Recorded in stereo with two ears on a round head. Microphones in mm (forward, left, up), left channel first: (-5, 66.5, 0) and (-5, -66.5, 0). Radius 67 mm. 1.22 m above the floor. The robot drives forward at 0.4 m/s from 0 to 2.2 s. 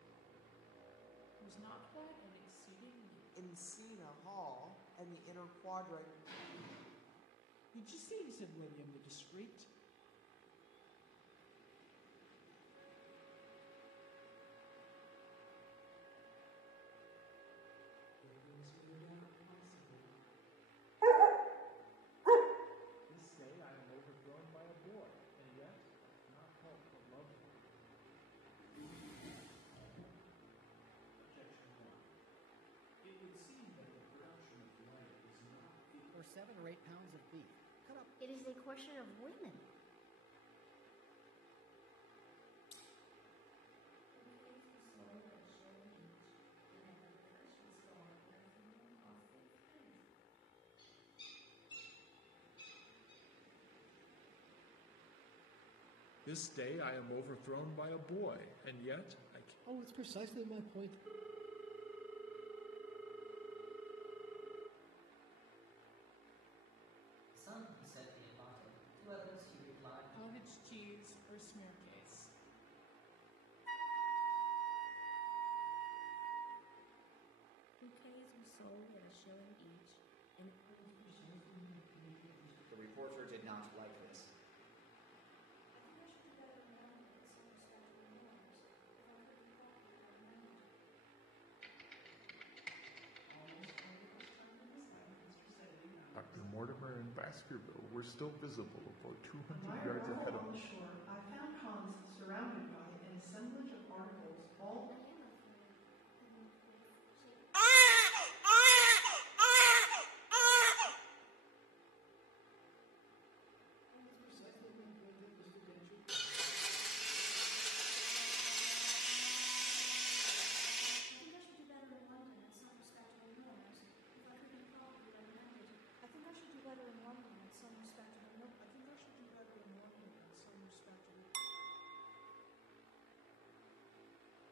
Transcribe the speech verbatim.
was not quite an exceedingly Encina Hall and the inner quadrant. Did you see, said William the discreet? It was no doubt possible. They say I am overgrown by a boy, and yet I cannot help but love him. Objection one. It would seem that the production of light is not... Or seven or eight pounds of beef. Cut up. It is a question of women. This day I am overthrown by a boy, and yet I can't... Oh, it's precisely my point. Son, he said to the Abate. To others he replied, cottage cheese or smear case. Bouquets were sold at a shilling each, and the reporter did not like this. Doctor Mortimer and Baskerville were still visible about two hundred yards ahead of us. Shore, I found Hans surrounded by an assemblage of articles, all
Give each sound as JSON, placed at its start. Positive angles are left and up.
{"t": 1.4, "sound": "a woman speaking", "side_deg": 35, "distance_m": 1.7}
{"t": 3.4, "sound": "a woman speaking", "side_deg": 25, "distance_m": 1.3}
{"t": 6.2, "sound": "a zipper", "side_deg": 25, "distance_m": 4.0}
{"t": 7.7, "sound": "a woman speaking", "side_deg": 50, "distance_m": 1.3}
{"t": 12.7, "sound": "a flute", "side_deg": -30, "distance_m": 2.0}
{"t": 18.2, "sound": "a woman speaking", "side_deg": 70, "distance_m": 4.0}
{"t": 21.0, "sound": "a dog barking", "side_deg": -30, "distance_m": 1.4}
{"t": 23.1, "sound": "a man speaking", "side_deg": 20, "distance_m": 1.3}
{"t": 28.6, "sound": "a drawer", "side_deg": 75, "distance_m": 3.5}
{"t": 31.2, "sound": "a man speaking", "side_deg": 55, "distance_m": 2.5}
{"t": 36.1, "sound": "a man speaking", "side_deg": -65, "distance_m": 0.6}
{"t": 38.2, "sound": "a woman speaking", "side_deg": 10, "distance_m": 1.0}
{"t": 42.7, "sound": "a splash", "side_deg": 80, "distance_m": 6.0}
{"t": 44.1, "sound": "a woman speaking", "side_deg": -10, "distance_m": 6.0}
{"t": 50.8, "sound": "a bird", "side_deg": 30, "distance_m": 4.0}
{"t": 56.3, "sound": "a man speaking", "side_deg": 75, "distance_m": 0.7}
{"t": 59.7, "sound": "a man speaking", "side_deg": -35, "distance_m": 0.6}
{"t": 61.1, "sound": "a ringtone", "side_deg": -5, "distance_m": 0.5}
{"t": 67.3, "sound": "a man speaking", "side_deg": -20, "distance_m": 3.5}
{"t": 70.1, "sound": "a woman speaking", "side_deg": 40, "distance_m": 1.4}
{"t": 73.7, "sound": "a flute", "side_deg": 5, "distance_m": 2.5}
{"t": 77.8, "sound": "a woman speaking", "side_deg": 90, "distance_m": 0.8}
{"t": 80.6, "sound": "a man speaking", "side_deg": 50, "distance_m": 5.0}
{"t": 82.7, "sound": "a man speaking", "side_deg": -45, "distance_m": 1.7}
{"t": 85.8, "sound": "a woman speaking", "side_deg": 50, "distance_m": 4.0}
{"t": 91.6, "sound": "typing on a keyboard", "side_deg": 5, "distance_m": 2.0}
{"t": 93.3, "sound": "a woman speaking", "side_deg": 70, "distance_m": 6.5}
{"t": 96.1, "sound": "a man speaking", "side_deg": 25, "distance_m": 1.0}
{"t": 99.5, "sound": "a woman speaking", "side_deg": 10, "distance_m": 8.5}
{"t": 104.9, "sound": "a woman speaking", "side_deg": 70, "distance_m": 2.5}
{"t": 107.5, "sound": "a baby crying", "side_deg": -10, "distance_m": 0.5}
{"t": 113.9, "sound": "a man speaking", "side_deg": 75, "distance_m": 4.0}
{"t": 116.1, "sound": "a blender", "side_deg": 0, "distance_m": 2.0}
{"t": 121.1, "sound": "a woman speaking", "side_deg": 80, "distance_m": 3.5}
{"t": 126.0, "sound": "a woman speaking", "side_deg": -25, "distance_m": 2.5}
{"t": 128.6, "sound": "a woman speaking", "side_deg": 80, "distance_m": 1.9}
{"t": 131.3, "sound": "a clink", "side_deg": -55, "distance_m": 0.6}